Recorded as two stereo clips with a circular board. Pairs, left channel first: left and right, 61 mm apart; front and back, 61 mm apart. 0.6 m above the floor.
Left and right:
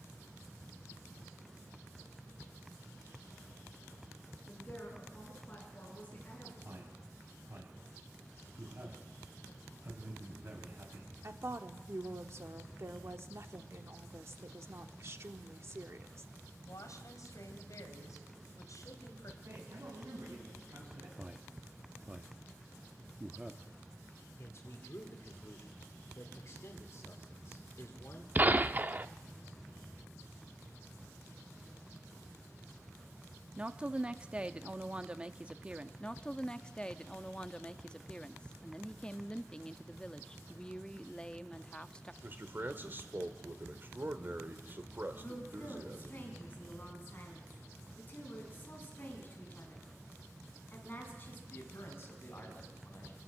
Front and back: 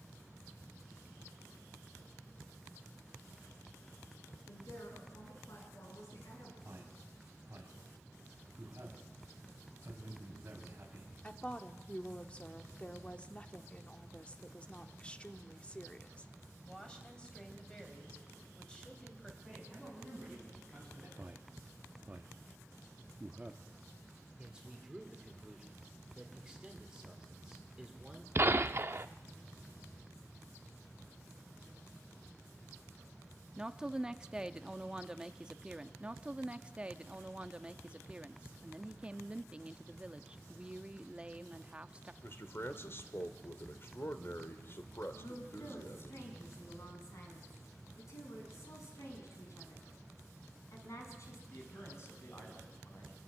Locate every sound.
4.5 s a woman speaking: 30° left, 6 m
6.6 s a man speaking: 125° right, 5 m
11.2 s a woman speaking: 65° right, 1.1 m
16.7 s a woman speaking: 75° left, 3.5 m
19.4 s a man speaking: 75° right, 5 m
21.2 s a man speaking: 145° right, 0.7 m
24.4 s a man speaking: 105° left, 2 m
28.4 s a gunshot: 145° right, 0.6 m
33.6 s a woman speaking: 125° right, 0.7 m
36.0 s a woman speaking: 145° left, 0.6 m
42.2 s a man speaking: 40° right, 1.7 m
45.1 s a woman speaking: 30° left, 5.5 m
51.5 s a man speaking: 40° left, 5.5 m